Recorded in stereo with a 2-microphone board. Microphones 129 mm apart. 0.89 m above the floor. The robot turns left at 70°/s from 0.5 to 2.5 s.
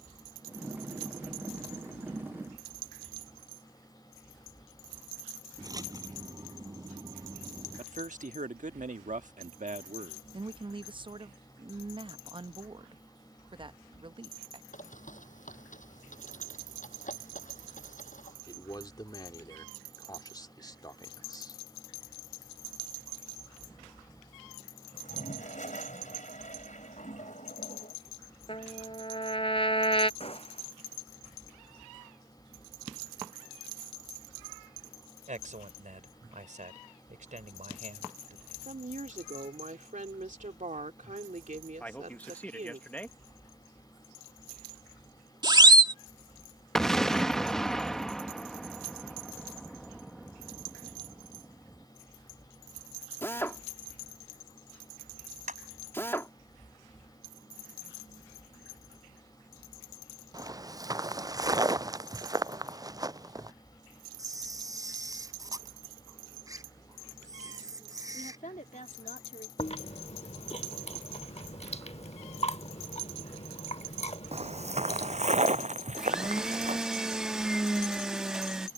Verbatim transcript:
At first he heard a good many rough and bad words. Then we can leave a sort of map on board for that relief effort. It was the man-eater cautiously stalking us. Excellent, Ned, I said, extending my hand. Some years ago, my friend Mister Barr kindly gave me a I set hope you succeeded zucchini. Yesterday. Not to repeat.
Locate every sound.
5.6 s a splash: 30° right (ahead or behind)
7.8 s a man speaking: 80° right
10.3 s a woman speaking: 40° right (ahead or behind)
14.7 s a bird: 80° left
18.5 s a man speaking: 30° left (ahead or behind)
24.9 s a toilet flushing: 75° left (ahead or behind)
28.5 s a trumpet: 45° left (ahead or behind)
30.2 s a gunshot: 50° left (ahead or behind)
35.3 s a man speaking: 75° right (ahead or behind)
38.6 s a woman speaking: 80° right
41.8 s a man speaking: 10° left (ahead or behind)
45.4 s a siren: 35° right (ahead or behind)
46.8 s an explosion: 5° left (ahead or behind)
53.2 s a drill: 20° left (ahead or behind)
55.5 s a clap: 75° right (ahead or behind)
60.3 s footsteps: 30° right (ahead or behind)
64.2 s a camera shutter: 25° right (ahead or behind)
68.1 s a woman speaking: 70° left (ahead or behind)
69.6 s chewing: 55° left (ahead or behind)
74.3 s footsteps: 55° right (ahead or behind); by 76.8 s 65° right (ahead or behind)
76.0 s a blender: 5° right (ahead or behind)